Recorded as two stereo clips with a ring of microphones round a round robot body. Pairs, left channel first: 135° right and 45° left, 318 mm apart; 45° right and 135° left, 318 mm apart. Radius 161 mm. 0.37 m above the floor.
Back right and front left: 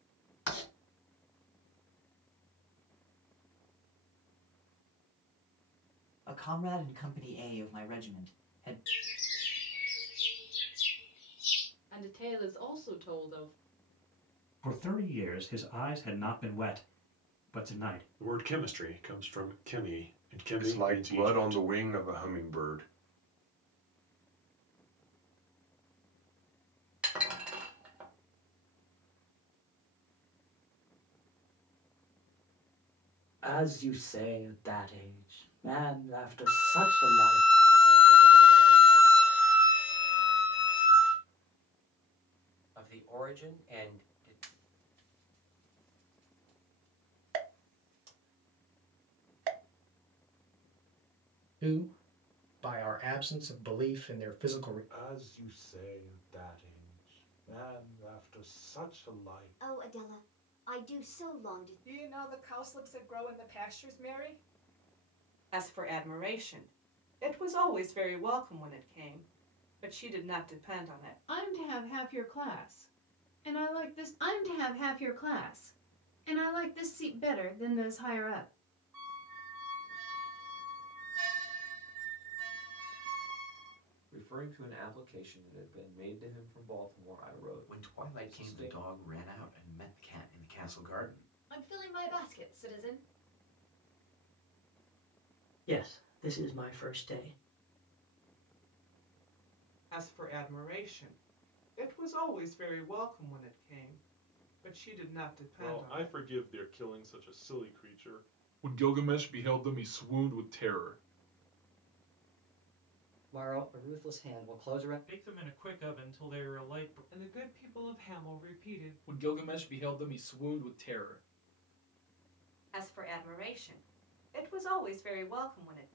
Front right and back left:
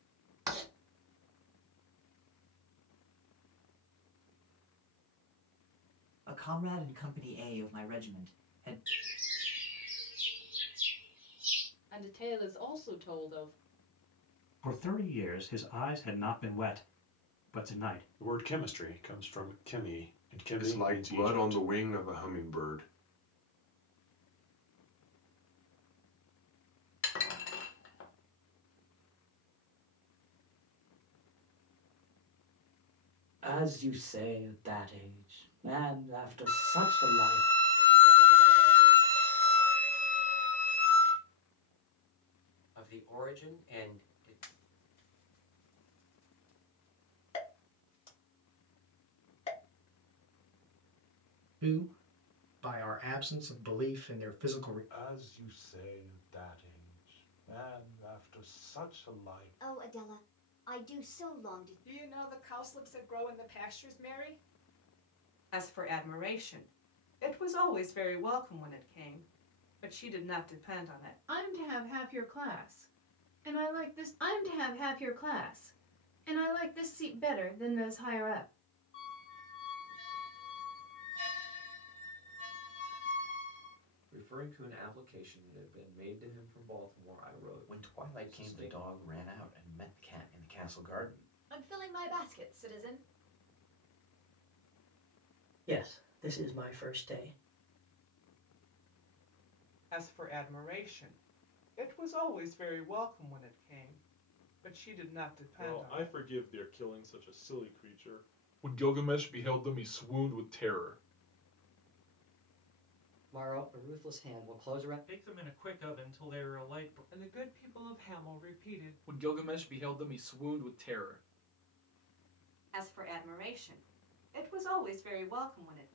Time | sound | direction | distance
0.5 | writing | 150° right | 1.8 m
6.3 | a man speaking | 170° left | 1.5 m
8.9 | a bird | 140° right | 0.9 m
11.9 | a woman speaking | 85° right | 1.0 m
14.6 | a man speaking | 55° right | 1.7 m
18.2 | a man speaking | 5° left | 0.9 m
20.6 | a man speaking | 35° right | 1.4 m
27.0 | dishes clattering | 40° right | 0.7 m
33.4 | a man speaking | 155° left | 1.2 m
36.5 | a flute | 130° right | 0.7 m
42.8 | a man speaking | 50° right | 1.7 m
44.4 | a pop | 5° left | 1.5 m
47.3 | a pop | 30° left | 0.5 m
51.6 | a man speaking | 115° left | 1.4 m
54.9 | a man speaking | 50° right | 1.7 m
59.6 | a woman speaking | 100° right | 0.8 m
61.9 | a woman speaking | 55° right | 1.3 m
65.5 | a woman speaking | 20° right | 1.3 m
71.3 | a woman speaking | 160° right | 1.2 m
74.2 | a woman speaking | 120° right | 1.1 m
78.9 | a squeak | 15° left | 1.5 m
84.1 | a man speaking | 100° left | 1.3 m
87.7 | a man speaking | 130° right | 1.2 m
91.5 | a woman speaking | 170° right | 1.5 m
95.7 | a man speaking | 150° right | 1.6 m
99.9 | a woman speaking | 85° right | 1.3 m
105.6 | a man speaking | 50° right | 0.8 m
108.6 | a man speaking | 40° left | 0.9 m
113.3 | a man speaking | 80° left | 0.9 m
115.1 | a man speaking | 50° right | 2.0 m
117.1 | a woman speaking | 75° right | 1.3 m
119.1 | a man speaking | 145° right | 0.8 m
122.7 | a woman speaking | 140° left | 1.3 m